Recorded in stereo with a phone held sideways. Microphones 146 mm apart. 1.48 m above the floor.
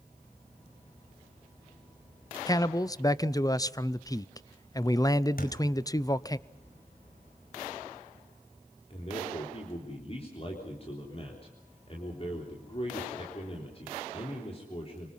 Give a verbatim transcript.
Cannibals beckoned to us from the peak, and we landed between the two volcanoes. And therefore he will be least likely to lament, and will bear with the greatest equanimity any misfortune of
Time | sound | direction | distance
2.5 | a man speaking | 25° left (ahead or behind) | 0.5 m
5.4 | a thud | 70° left (ahead or behind) | 4 m
8.9 | a man speaking | 40° left (ahead or behind) | 3.5 m